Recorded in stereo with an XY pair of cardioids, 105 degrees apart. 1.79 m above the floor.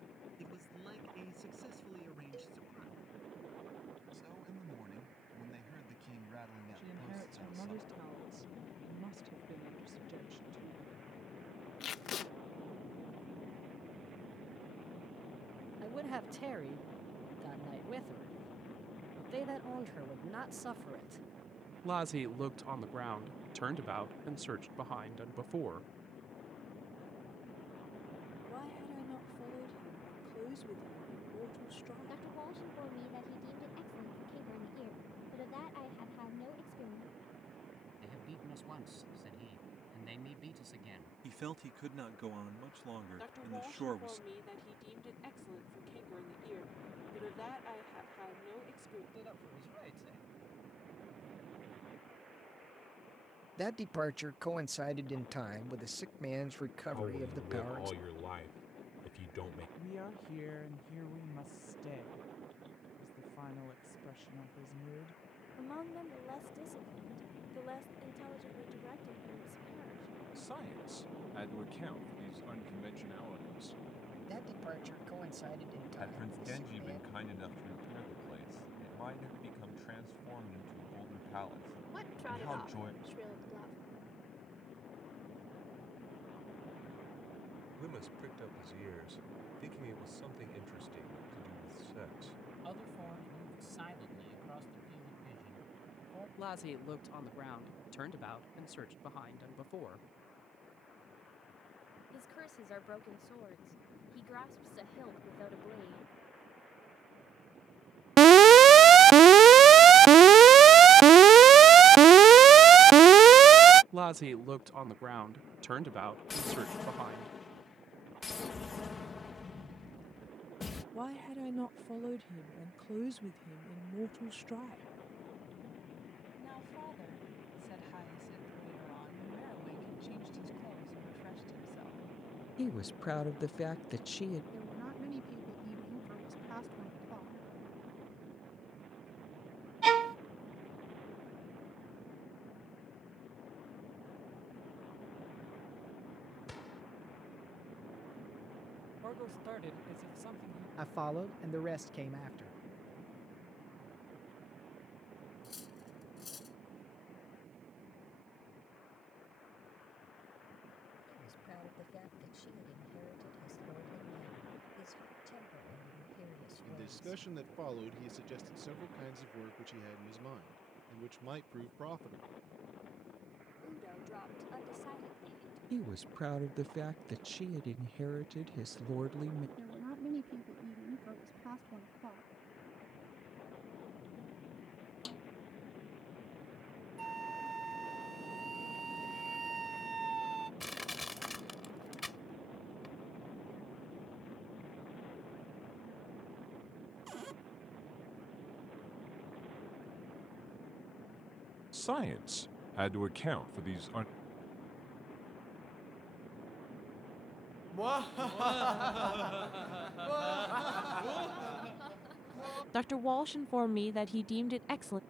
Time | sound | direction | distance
0.4 | a man speaking | 20° right | ?
2.3 | a cowbell | 40° right | ?
4.1 | a man speaking | 35° right | ?
6.8 | a woman speaking | 60° right | ?
11.8 | tape being pulled | 65° left | ?
15.8 | a man speaking | 40° right | ?
21.8 | a woman speaking | 40° right | ?
28.5 | a woman speaking | 35° left | ?
32.1 | a woman speaking | 60° left | ?
38.0 | a man speaking | 40° right | ?
41.2 | a man speaking | 55° right | ?
43.2 | a woman speaking | 20° left | ?
49.1 | a man speaking | 20° right | ?
53.6 | a man speaking | 10° right | ?
56.9 | a man speaking | 55° left | ?
59.8 | a woman speaking | 45° left | ?
65.6 | a woman speaking | 30° left | ?
70.3 | a man speaking | 5° right | ?
74.3 | a man speaking | 40° right | ?
76.0 | a man speaking | 35° left | ?
81.9 | a woman speaking | straight ahead | ?
87.8 | a man speaking | 50° right | ?
92.6 | a man speaking | 20° right | ?
96.4 | a woman speaking | 65° left | ?
102.1 | a woman speaking | 60° left | ?
108.2 | an alarm | 60° right | ?
113.9 | a woman speaking | 55° right | ?
116.3 | an explosion | 30° left | ?
120.9 | a woman speaking | 15° right | ?
126.4 | a woman speaking | 50° left | ?
132.6 | a woman speaking | 25° left | ?
134.5 | a woman speaking | 30° right | ?
139.8 | a violin | 55° right | ?
146.5 | a gunshot | 10° left | ?
149.0 | a man speaking | 70° right | ?
150.8 | a man speaking | 20° right | ?
155.4 | cutlery clinking | 30° left | ?
161.1 | a woman speaking | 55° left | ?
166.6 | a man speaking | 55° right | ?
173.6 | a woman speaking | 15° left | ?
175.7 | a woman speaking | 45° right | ?
179.6 | a woman speaking | 40° right | ?
185.1 | a snare drum | 30° left | ?
187.0 | a flute | 35° right | ?
190.6 | crushing | 10° left | ?
197.1 | a cupboard door | 45° right | ?
201.7 | a man speaking | 15° right | ?
207.7 | laughter | 10° right | ?
212.7 | a woman speaking | 5° left | ?